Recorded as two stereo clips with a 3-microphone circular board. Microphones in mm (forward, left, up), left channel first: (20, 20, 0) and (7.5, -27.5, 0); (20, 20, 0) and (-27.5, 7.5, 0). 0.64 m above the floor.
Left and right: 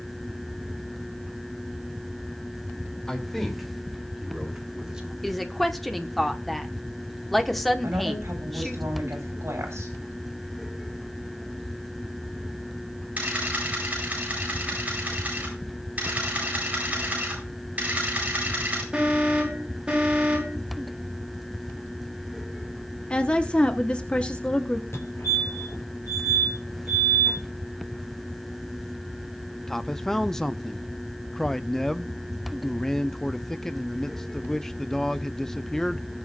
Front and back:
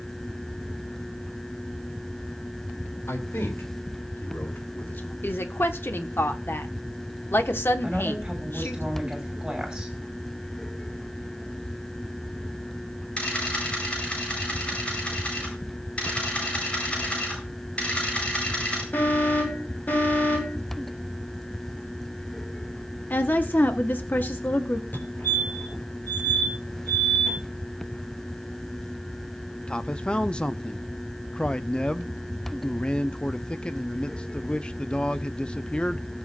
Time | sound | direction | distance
3.1 | a man speaking | straight ahead | 2.5 m
5.2 | a woman speaking | 10° right | 1.3 m
7.8 | a woman speaking | 85° right | 6 m
13.2 | a camera shutter | 50° right | 9 m
18.9 | an alarm | 35° right | 7 m
23.1 | a woman speaking | 20° left | 1.0 m
24.9 | a fire alarm | 65° left | 5 m
29.7 | a man speaking | 15° left | 0.6 m